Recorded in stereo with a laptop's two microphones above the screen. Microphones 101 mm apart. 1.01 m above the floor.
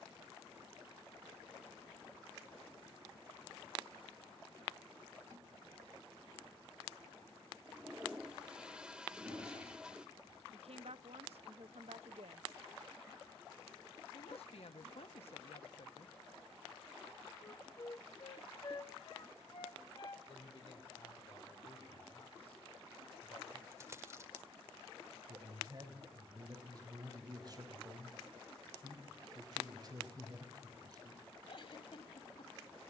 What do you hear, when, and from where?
5.3 s a snare drum: 30° right (ahead or behind), 7 m
7.7 s a toilet flushing: 10° right (ahead or behind), 1.0 m
9.1 s a drawer: 5° right (ahead or behind), 9 m
10.5 s a woman speaking: 70° right (ahead or behind), 0.8 m
14.1 s a woman speaking: 70° left (ahead or behind), 1.4 m
17.4 s a flute: 55° left (ahead or behind), 1.2 m
20.3 s a man speaking: 60° left (ahead or behind), 4.5 m
23.7 s a dropped coin: 25° right (ahead or behind), 0.7 m
25.3 s a man speaking: 40° right (ahead or behind), 4 m
31.5 s a giggle: 55° left (ahead or behind), 3 m